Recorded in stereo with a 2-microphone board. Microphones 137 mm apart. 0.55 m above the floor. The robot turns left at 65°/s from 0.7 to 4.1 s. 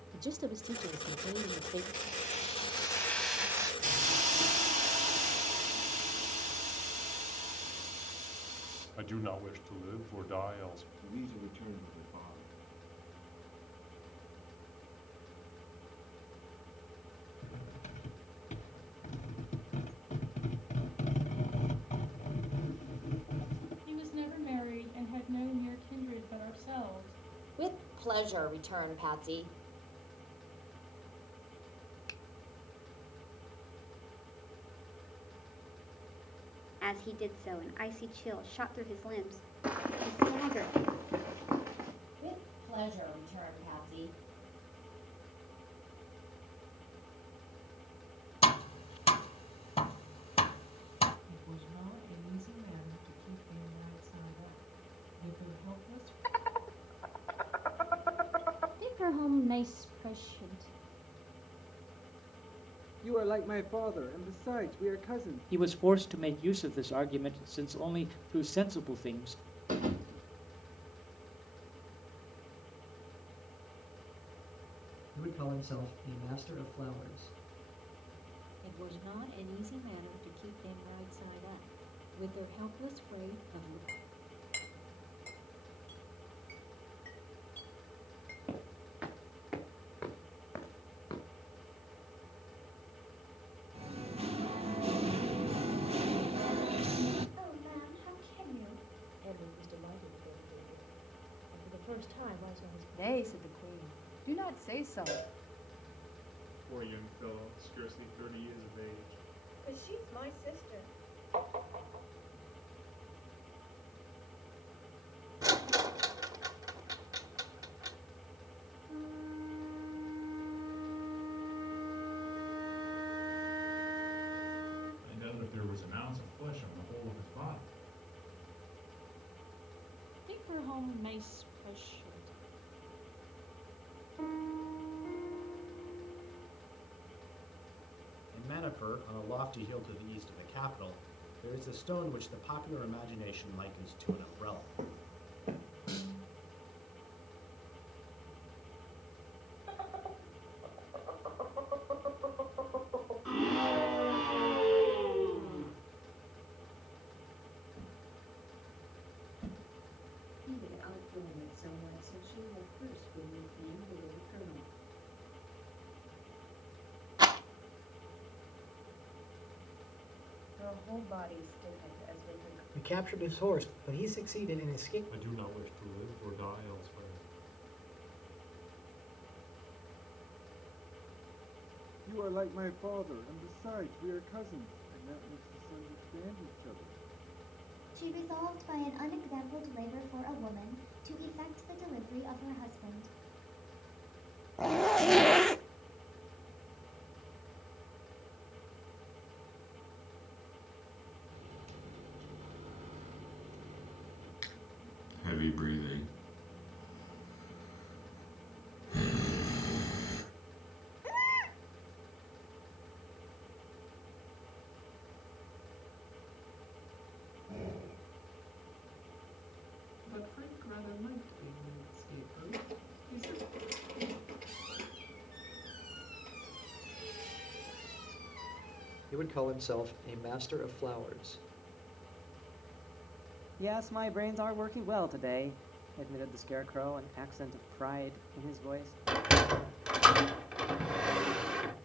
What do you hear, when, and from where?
0.1 s a woman speaking: 55° right, 0.7 m; by 1.8 s 130° right, 0.7 m
1.9 s keys jangling: 90° left, 3 m; by 3.7 s 25° right, 3 m
3.8 s a hiss: 75° right (ahead or behind), 3.5 m; by 8.9 s 65° right (ahead or behind), 3.5 m
9.0 s a man speaking: centre (ahead or behind), 1.2 m
11.0 s a man speaking: 50° right (ahead or behind), 5 m
17.4 s cutlery clinking: 60° left (ahead or behind), 0.7 m
23.9 s a woman speaking: 45° right (ahead or behind), 3.5 m
27.6 s a woman speaking: 40° right (ahead or behind), 1.5 m
32.1 s a finger snap: 25° left (ahead or behind), 0.6 m
36.8 s a woman speaking: 5° left (ahead or behind), 1.3 m
39.6 s running footsteps: 10° right (ahead or behind), 1.5 m; by 41.9 s 20° right (ahead or behind), 2.5 m
42.2 s a woman speaking: 60° right (ahead or behind), 4 m
48.4 s tapping: 45° left (ahead or behind), 0.9 m
51.3 s a woman speaking: 45° right (ahead or behind), 4 m
56.2 s laughter: 15° left (ahead or behind), 1.2 m
58.8 s a woman speaking: 30° right (ahead or behind), 1.0 m
63.0 s a man speaking: centre (ahead or behind), 0.7 m
65.5 s a man speaking: centre (ahead or behind), 0.9 m
69.7 s a thud: 70° right (ahead or behind), 2.5 m
75.2 s a man speaking: 10° left (ahead or behind), 6.5 m
78.6 s a woman speaking: 45° right (ahead or behind), 1.6 m
83.9 s a clink: 15° left (ahead or behind), 6.5 m
88.5 s footsteps: 15° right (ahead or behind), 5 m; by 91.2 s 30° left (ahead or behind), 4.5 m
93.7 s singing: 45° right (ahead or behind), 0.9 m
97.4 s a woman speaking: 35° right (ahead or behind), 3 m
99.2 s a woman speaking: 70° right (ahead or behind), 2 m
102.9 s a woman speaking: 20° left (ahead or behind), 1.1 m
105.1 s a cowbell: 80° right, 5 m
106.7 s a man speaking: 30° right (ahead or behind), 6 m
109.6 s a woman speaking: 15° left (ahead or behind), 2.5 m
111.3 s tapping: 60° right (ahead or behind), 0.8 m
115.4 s a rattle: 25° right (ahead or behind), 0.8 m
118.9 s a flute: 30° right (ahead or behind), 1.4 m
125.0 s a man speaking: 30° right (ahead or behind), 6.5 m
130.3 s a woman speaking: 45° right (ahead or behind), 1.3 m
134.2 s a piano: 10° left (ahead or behind), 2.5 m
138.3 s a man speaking: 35° left (ahead or behind), 2 m
144.1 s footsteps: 50° right (ahead or behind), 1.2 m; by 145.7 s 65° right (ahead or behind), 3 m
145.9 s a snare drum: 30° left (ahead or behind), 4 m
149.7 s laughter: 30° right (ahead or behind), 2.5 m
153.2 s a scream: centre (ahead or behind), 6.5 m
157.8 s a whoosh: centre (ahead or behind), 2 m
160.5 s a woman speaking: 15° left (ahead or behind), 7 m
167.2 s a rattle: 30° right (ahead or behind), 1.2 m
170.6 s a woman speaking: 15° right (ahead or behind), 3 m
172.7 s a man speaking: 15° left (ahead or behind), 1.8 m
175.1 s a man speaking: 45° right (ahead or behind), 3.5 m
182.1 s a man speaking: 20° right (ahead or behind), 0.7 m
187.9 s a woman speaking: 20° right (ahead or behind), 4 m
194.6 s a zipper: 5° left (ahead or behind), 0.6 m
201.3 s a microwave: 55° right (ahead or behind), 1.7 m
204.4 s breathing: 25° left (ahead or behind), 4.5 m
211.0 s a baby crying: 15° left (ahead or behind), 1.4 m
217.5 s breathing: 25° right (ahead or behind), 2 m
220.1 s a woman speaking: 20° left (ahead or behind), 6.5 m
222.4 s a squeak: 85° right, 3 m
229.1 s a man speaking: 5° left (ahead or behind), 1.9 m
233.6 s a man speaking: 20° right (ahead or behind), 0.6 m
239.1 s a sliding door: 5° right (ahead or behind), 0.9 m